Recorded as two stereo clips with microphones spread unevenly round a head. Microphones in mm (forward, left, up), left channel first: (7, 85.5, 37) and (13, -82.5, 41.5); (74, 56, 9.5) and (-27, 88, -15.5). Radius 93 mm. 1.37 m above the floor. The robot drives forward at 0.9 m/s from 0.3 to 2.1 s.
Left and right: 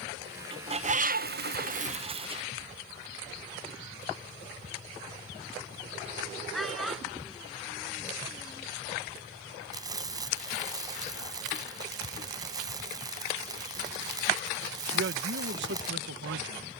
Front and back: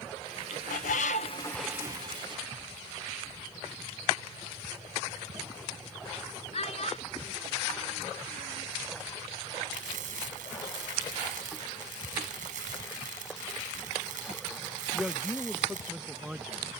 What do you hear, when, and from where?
0.5 s a bird: 30° right; by 2.4 s 145° right
6.5 s a child speaking: 5° left
9.7 s frying: 160° right
14.9 s a man speaking: 110° right